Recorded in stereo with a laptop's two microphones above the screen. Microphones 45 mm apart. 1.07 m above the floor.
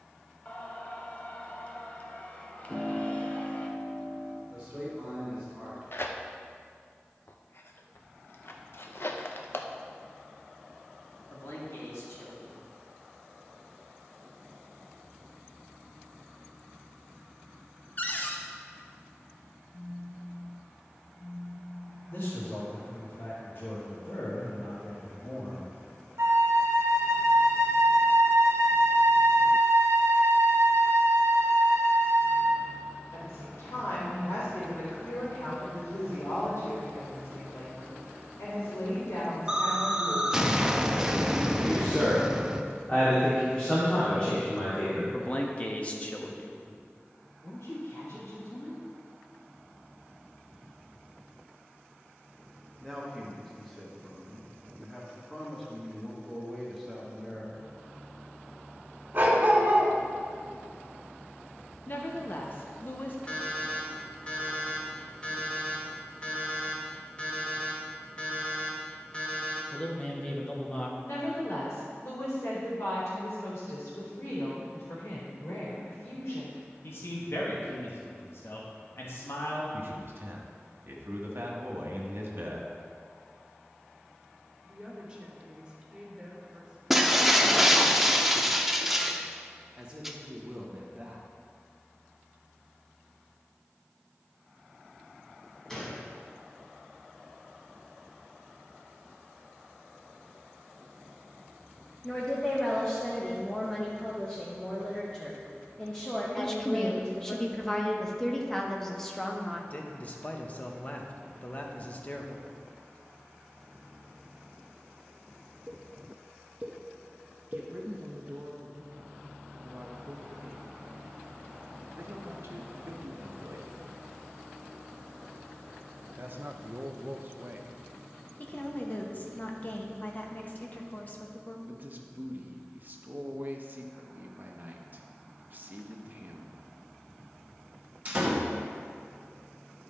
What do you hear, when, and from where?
0.5 s singing: 30° left (ahead or behind), 1.0 m
2.7 s a piano: 35° left (ahead or behind), 3.5 m
4.5 s a man speaking: 5° left (ahead or behind), 2.5 m
5.9 s tearing paper: 50° left (ahead or behind), 0.5 m
11.3 s a man speaking: 70° left (ahead or behind), 2 m
18.0 s a cupboard door: 40° left (ahead or behind), 0.9 m
19.7 s a phone buzzing: 50° left (ahead or behind), 1.1 m
22.1 s a man speaking: 45° left (ahead or behind), 1.9 m
26.2 s a flute: 65° right (ahead or behind), 0.9 m
33.1 s a woman speaking: 85° left, 3 m
39.5 s an explosion: 15° right (ahead or behind), 0.6 m
41.6 s a man speaking: 25° left (ahead or behind), 2 m
45.1 s a man speaking: 30° left (ahead or behind), 1.3 m
47.4 s a woman speaking: 65° left (ahead or behind), 2 m
52.8 s a man speaking: centre (ahead or behind), 1.5 m
59.1 s a dog barking: 45° right (ahead or behind), 2 m
61.9 s a woman speaking: 45° left (ahead or behind), 0.8 m
63.3 s an alarm clock: 30° left (ahead or behind), 1.8 m
69.7 s a man speaking: 20° left (ahead or behind), 0.9 m
71.0 s a woman speaking: 70° left (ahead or behind), 3.5 m
76.8 s a man speaking: 60° left (ahead or behind), 1.4 m
79.7 s a man speaking: 55° right (ahead or behind), 1.6 m
84.6 s a woman speaking: 10° right (ahead or behind), 3 m
86.9 s breaking glass: 5° right (ahead or behind), 0.6 m
89.8 s a man speaking: 25° right (ahead or behind), 1.3 m
95.7 s a gunshot: 10° left (ahead or behind), 2.5 m
102.0 s a woman speaking: 20° left (ahead or behind), 0.8 m
106.4 s a woman speaking: 10° left (ahead or behind), 1.3 m
109.7 s a man speaking: 30° left (ahead or behind), 0.7 m
115.7 s a pop: 35° right (ahead or behind), 0.8 m
117.5 s a man speaking: 30° right (ahead or behind), 1.1 m
122.0 s a man speaking: 60° right (ahead or behind), 1.2 m
126.2 s a man speaking: 45° right (ahead or behind), 0.6 m
128.4 s a woman speaking: 40° left (ahead or behind), 1.2 m
131.7 s a man speaking: 40° right (ahead or behind), 1.0 m
138.1 s a door slam: 35° right (ahead or behind), 1.1 m